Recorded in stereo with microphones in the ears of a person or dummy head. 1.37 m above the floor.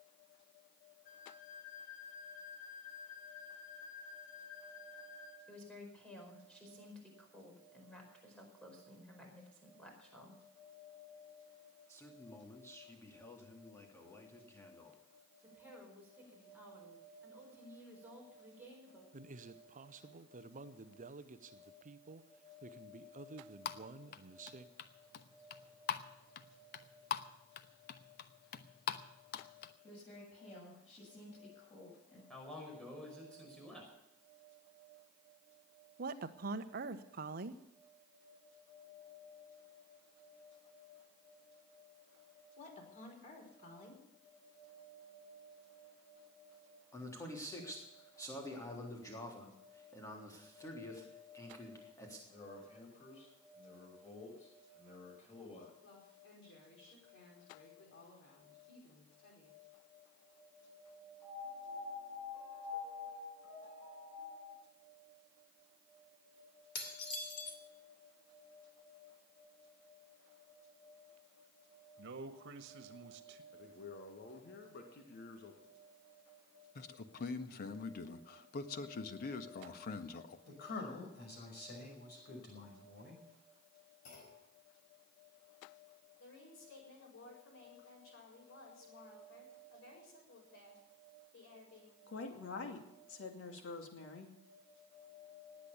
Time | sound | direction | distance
1.1 | a flute | 70° left (ahead or behind) | 9.5 m
5.5 | a woman speaking | 5° left (ahead or behind) | 4.5 m
11.9 | a man speaking | 15° left (ahead or behind) | 2.5 m
15.4 | a woman speaking | 10° right (ahead or behind) | 5.5 m
19.1 | a man speaking | 45° right (ahead or behind) | 0.6 m
23.6 | typing on a keyboard | 60° left (ahead or behind) | 0.9 m
29.8 | a woman speaking | 45° left (ahead or behind) | 8 m
32.3 | a man speaking | 5° left (ahead or behind) | 5.5 m
36.0 | a woman speaking | 55° right (ahead or behind) | 1.0 m
42.6 | a woman speaking | 50° left (ahead or behind) | 5 m
46.9 | a man speaking | 15° left (ahead or behind) | 3.5 m
52.3 | a man speaking | 45° left (ahead or behind) | 6.5 m
55.8 | a woman speaking | 75° left (ahead or behind) | 5 m
61.2 | a piano | 5° left (ahead or behind) | 8.5 m
66.8 | dishes clattering | 60° left (ahead or behind) | 2.5 m
72.0 | a man speaking | 70° right (ahead or behind) | 1.3 m
73.5 | a man speaking | 60° left (ahead or behind) | 1.9 m
76.8 | a man speaking | 60° left (ahead or behind) | 1.4 m
80.5 | a man speaking | 60° left (ahead or behind) | 5.5 m
84.0 | a clunk | 65° left (ahead or behind) | 5 m
86.2 | a woman speaking | 75° left (ahead or behind) | 6.5 m
92.1 | a woman speaking | 85° left | 2.5 m